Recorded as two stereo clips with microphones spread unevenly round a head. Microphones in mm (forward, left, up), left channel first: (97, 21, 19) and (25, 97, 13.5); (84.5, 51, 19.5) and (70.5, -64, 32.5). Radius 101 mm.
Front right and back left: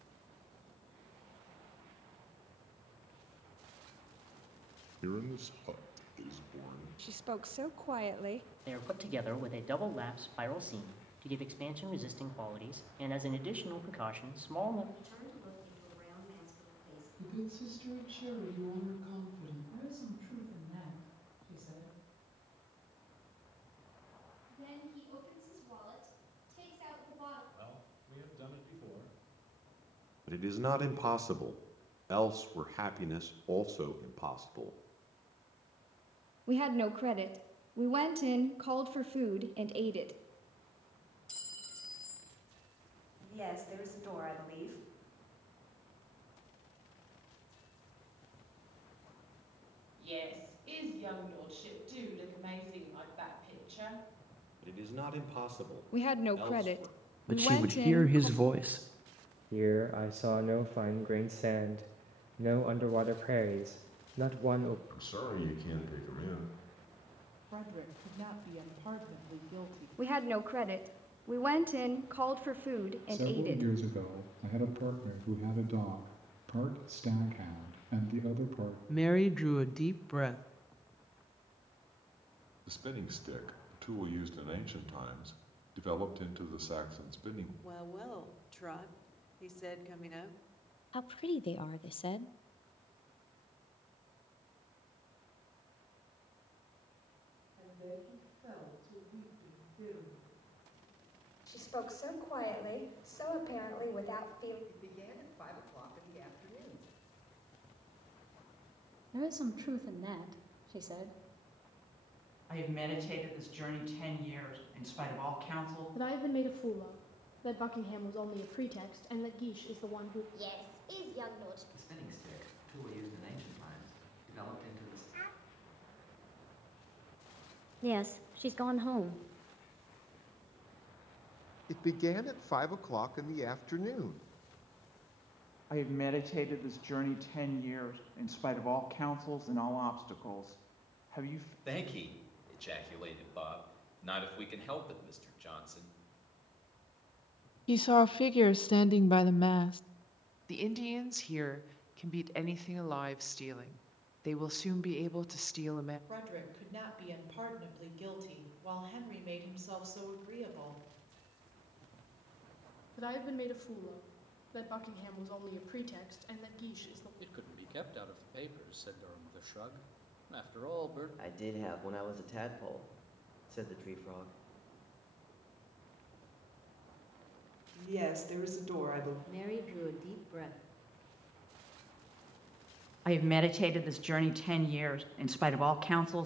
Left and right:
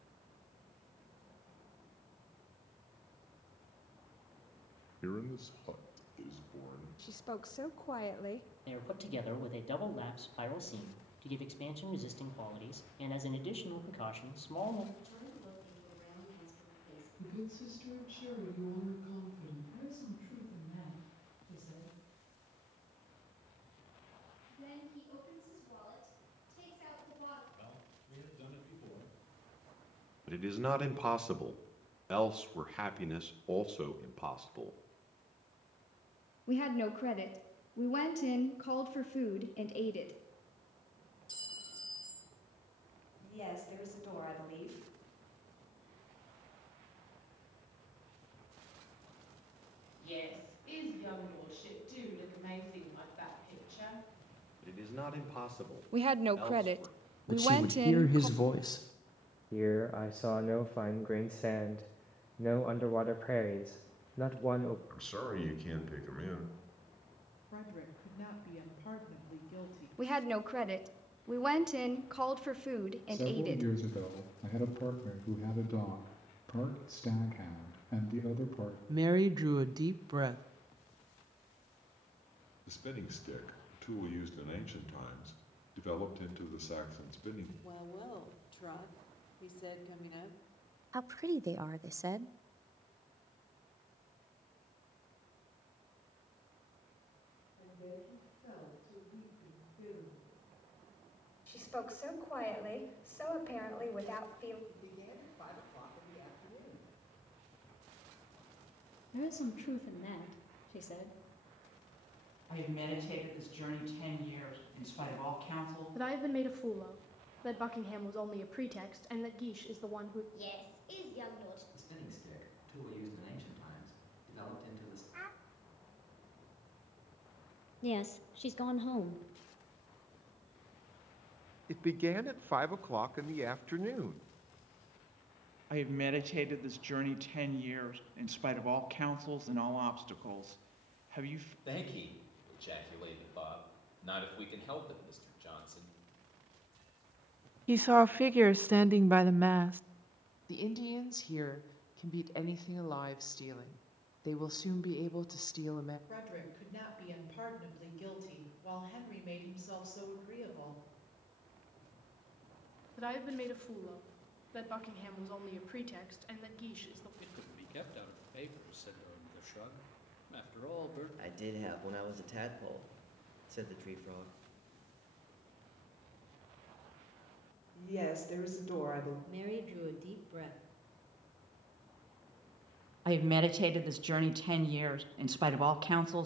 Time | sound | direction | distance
5.0 | a man speaking | 160° left | 0.7 m
7.0 | a woman speaking | 130° left | 0.6 m
8.7 | a man speaking | 55° left | 2.5 m
14.9 | a woman speaking | 70° left | 8.5 m
17.2 | a woman speaking | 100° left | 7.5 m
19.7 | a woman speaking | 100° left | 7 m
24.5 | a woman speaking | 105° left | 7.5 m
27.5 | a man speaking | 80° left | 5.5 m
30.3 | a man speaking | 175° left | 1.0 m
36.5 | a woman speaking | 110° left | 1.0 m
41.3 | a clink | 35° left | 5 m
43.2 | a woman speaking | 65° left | 7.5 m
50.0 | a woman speaking | 110° left | 7 m
54.6 | a man speaking | 170° left | 1.8 m
55.9 | a woman speaking | 60° right | 0.6 m
57.3 | a man speaking | 70° left | 0.8 m
59.5 | a man speaking | 165° left | 0.6 m
64.9 | a man speaking | straight ahead | 4.5 m
67.5 | a woman speaking | 105° left | 1.4 m
70.0 | a woman speaking | 170° left | 0.8 m
73.1 | a man speaking | 150° left | 1.5 m
78.9 | a woman speaking | 135° right | 0.6 m
82.7 | a man speaking | 105° left | 2.5 m
87.6 | a woman speaking | 40° left | 2.5 m
90.9 | a woman speaking | 30° right | 0.6 m
97.6 | a woman speaking | 85° left | 6.5 m
101.5 | a woman speaking | 10° left | 6 m
104.7 | a man speaking | 35° left | 4.5 m
109.1 | a woman speaking | 85° left | 2.5 m
112.5 | a woman speaking | 60° left | 7 m
116.0 | a woman speaking | 5° right | 1.5 m
120.3 | a woman speaking | 80° left | 4 m
121.7 | a man speaking | 55° left | 8.5 m
125.1 | a child speaking | 175° left | 0.8 m
127.8 | a woman speaking | 60° left | 1.2 m
131.7 | a man speaking | 25° right | 0.7 m
135.7 | a woman speaking | 120° right | 0.9 m
141.7 | a man speaking | 40° left | 5 m
147.7 | a woman speaking | 20° right | 0.5 m
150.5 | a woman speaking | 45° left | 1.0 m
156.1 | a woman speaking | 120° left | 4.5 m
163.0 | a woman speaking | 5° left | 2.5 m
167.2 | a man speaking | 95° left | 1.7 m
171.2 | a man speaking | 135° right | 1.4 m
177.8 | a woman speaking | 130° left | 3 m
179.3 | a woman speaking | 140° right | 1.7 m
183.1 | a woman speaking | 145° right | 0.8 m